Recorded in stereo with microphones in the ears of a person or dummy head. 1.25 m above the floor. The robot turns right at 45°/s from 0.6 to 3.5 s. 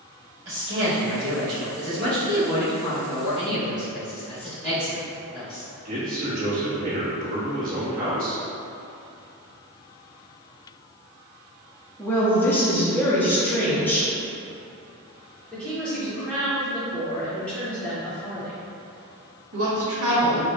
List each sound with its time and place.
0.5 s a man speaking: 90° right, 1.0 m; by 5.6 s 40° left, 1.0 m
5.8 s a man speaking: 40° right (ahead or behind), 0.8 m
12.0 s a woman speaking: 10° left (ahead or behind), 0.5 m
15.5 s a woman speaking: 10° left (ahead or behind), 0.6 m
19.5 s a woman speaking: 70° right (ahead or behind), 1.0 m